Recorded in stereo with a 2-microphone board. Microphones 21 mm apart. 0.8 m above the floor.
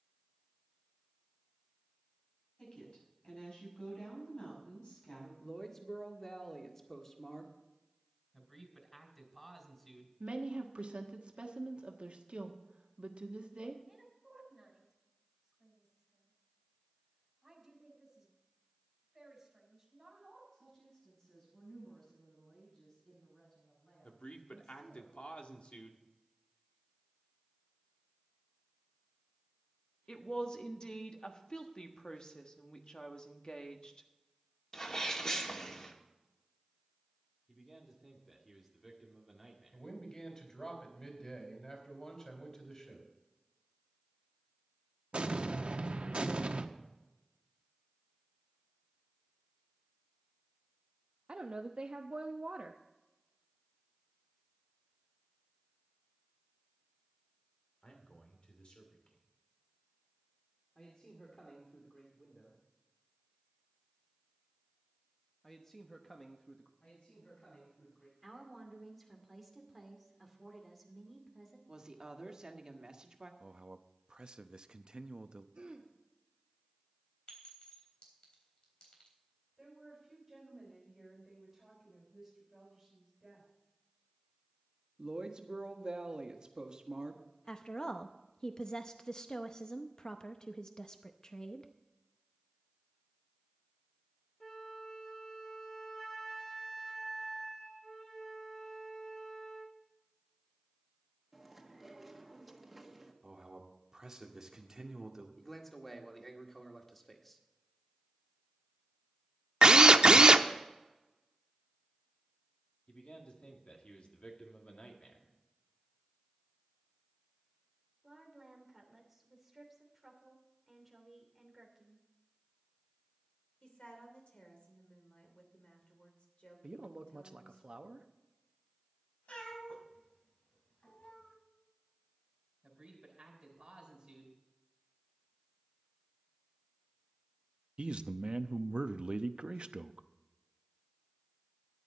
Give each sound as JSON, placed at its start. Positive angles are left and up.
{"t": 2.6, "sound": "a woman speaking", "side_deg": 50, "distance_m": 7.0}
{"t": 5.4, "sound": "a woman speaking", "side_deg": 20, "distance_m": 1.6}
{"t": 8.3, "sound": "a man speaking", "side_deg": 15, "distance_m": 2.5}
{"t": 10.2, "sound": "a woman speaking", "side_deg": -65, "distance_m": 1.3}
{"t": 13.9, "sound": "a woman speaking", "side_deg": -10, "distance_m": 5.0}
{"t": 20.5, "sound": "a woman speaking", "side_deg": 25, "distance_m": 7.0}
{"t": 24.0, "sound": "a man speaking", "side_deg": 70, "distance_m": 1.6}
{"t": 30.1, "sound": "a woman speaking", "side_deg": 40, "distance_m": 1.4}
{"t": 34.7, "sound": "a sneeze", "side_deg": 35, "distance_m": 2.5}
{"t": 37.5, "sound": "a man speaking", "side_deg": 0, "distance_m": 2.0}
{"t": 39.7, "sound": "a man speaking", "side_deg": 30, "distance_m": 3.5}
{"t": 45.1, "sound": "an explosion", "side_deg": -70, "distance_m": 0.9}
{"t": 51.3, "sound": "a woman speaking", "side_deg": -60, "distance_m": 0.6}
{"t": 57.8, "sound": "a man speaking", "side_deg": 50, "distance_m": 2.5}
{"t": 60.8, "sound": "a man speaking", "side_deg": 40, "distance_m": 2.0}
{"t": 65.4, "sound": "a man speaking", "side_deg": 20, "distance_m": 1.1}
{"t": 66.8, "sound": "a man speaking", "side_deg": 85, "distance_m": 6.5}
{"t": 68.2, "sound": "a woman speaking", "side_deg": 5, "distance_m": 2.5}
{"t": 71.7, "sound": "a woman speaking", "side_deg": -35, "distance_m": 1.4}
{"t": 73.4, "sound": "a man speaking", "side_deg": -45, "distance_m": 0.7}
{"t": 75.5, "sound": "throat clearing", "side_deg": -55, "distance_m": 1.5}
{"t": 77.3, "sound": "a clink", "side_deg": 50, "distance_m": 3.5}
{"t": 79.6, "sound": "a woman speaking", "side_deg": -5, "distance_m": 5.0}
{"t": 85.0, "sound": "a woman speaking", "side_deg": -40, "distance_m": 1.5}
{"t": 87.5, "sound": "a woman speaking", "side_deg": 35, "distance_m": 0.6}
{"t": 94.4, "sound": "a flute", "side_deg": 25, "distance_m": 1.7}
{"t": 101.3, "sound": "chewing", "side_deg": -5, "distance_m": 1.3}
{"t": 103.2, "sound": "a man speaking", "side_deg": -25, "distance_m": 1.9}
{"t": 105.4, "sound": "a man speaking", "side_deg": 10, "distance_m": 1.7}
{"t": 109.6, "sound": "a drill", "side_deg": -40, "distance_m": 0.7}
{"t": 112.9, "sound": "a man speaking", "side_deg": 60, "distance_m": 2.0}
{"t": 118.0, "sound": "a woman speaking", "side_deg": -5, "distance_m": 3.0}
{"t": 123.6, "sound": "a woman speaking", "side_deg": 75, "distance_m": 3.0}
{"t": 126.6, "sound": "a man speaking", "side_deg": -50, "distance_m": 0.9}
{"t": 129.3, "sound": "a cat meowing", "side_deg": 90, "distance_m": 3.0}
{"t": 132.6, "sound": "a man speaking", "side_deg": -45, "distance_m": 4.0}
{"t": 137.8, "sound": "a man speaking", "side_deg": -55, "distance_m": 0.6}